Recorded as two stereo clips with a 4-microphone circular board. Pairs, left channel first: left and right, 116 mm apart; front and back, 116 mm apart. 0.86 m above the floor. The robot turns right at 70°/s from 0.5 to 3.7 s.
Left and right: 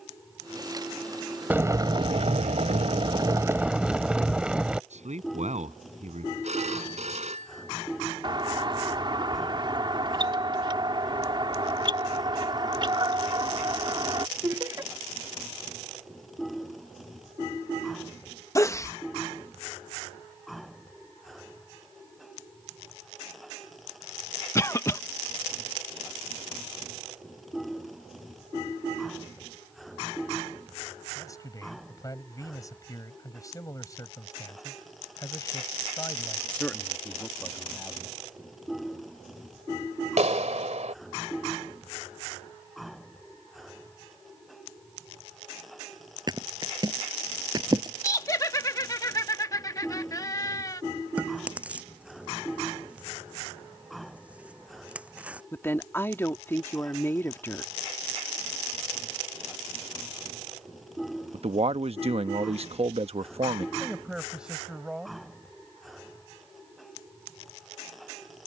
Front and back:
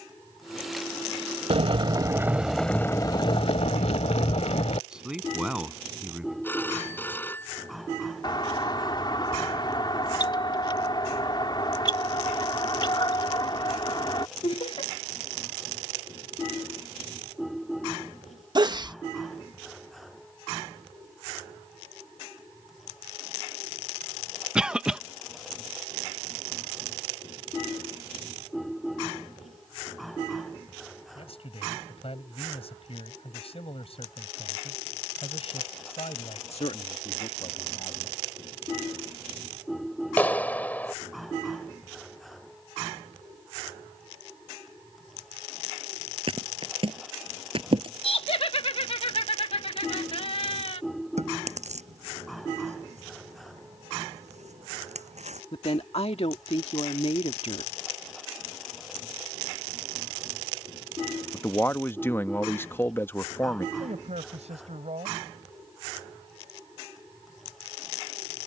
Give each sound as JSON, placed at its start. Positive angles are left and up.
{"t": 1.5, "sound": "boiling", "azimuth_deg": -165}
{"t": 4.9, "sound": "a man speaking", "azimuth_deg": -95}
{"t": 6.4, "sound": "a phone ringing", "azimuth_deg": -75}
{"t": 8.2, "sound": "a doorbell", "azimuth_deg": -45}
{"t": 14.4, "sound": "laughter", "azimuth_deg": -30}
{"t": 18.6, "sound": "a sneeze", "azimuth_deg": 145}
{"t": 24.6, "sound": "a cough", "azimuth_deg": 105}
{"t": 31.1, "sound": "a man speaking", "azimuth_deg": 30}
{"t": 36.5, "sound": "a man speaking", "azimuth_deg": 10}
{"t": 40.2, "sound": "a clap", "azimuth_deg": -75}
{"t": 46.3, "sound": "a thud", "azimuth_deg": -145}
{"t": 48.0, "sound": "laughter", "azimuth_deg": 30}
{"t": 51.2, "sound": "chewing", "azimuth_deg": -170}
{"t": 55.5, "sound": "a woman speaking", "azimuth_deg": 20}
{"t": 61.3, "sound": "a man speaking", "azimuth_deg": -70}
{"t": 63.8, "sound": "a man speaking", "azimuth_deg": -175}